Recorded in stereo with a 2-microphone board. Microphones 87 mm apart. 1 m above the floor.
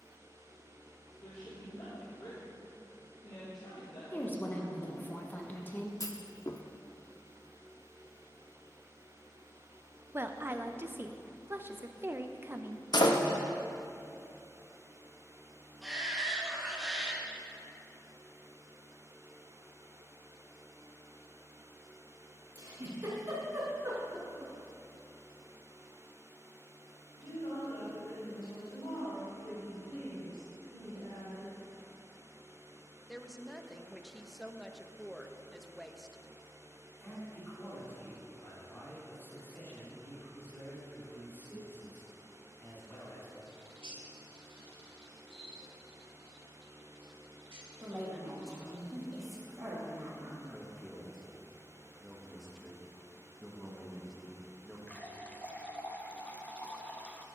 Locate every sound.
1.2 s a woman speaking: 50° left (ahead or behind), 2 m
4.1 s a woman speaking: 25° left (ahead or behind), 1.1 m
6.0 s a clunk: 40° left (ahead or behind), 0.6 m
10.1 s a woman speaking: 25° right (ahead or behind), 0.5 m
12.9 s a door slam: 55° left (ahead or behind), 0.7 m
15.8 s a shout: 5° right (ahead or behind), 1.7 m
22.6 s a giggle: 40° right (ahead or behind), 3 m
27.1 s a woman speaking: 75° left (ahead or behind), 3 m
33.1 s a woman speaking: 5° left (ahead or behind), 0.6 m
37.0 s a man speaking: 25° left (ahead or behind), 3 m
43.4 s a bird: 85° right, 1.5 m
47.8 s a woman speaking: 30° right (ahead or behind), 1.8 m
50.5 s a man speaking: 5° left (ahead or behind), 1.2 m
54.9 s a running tap: 15° left (ahead or behind), 0.7 m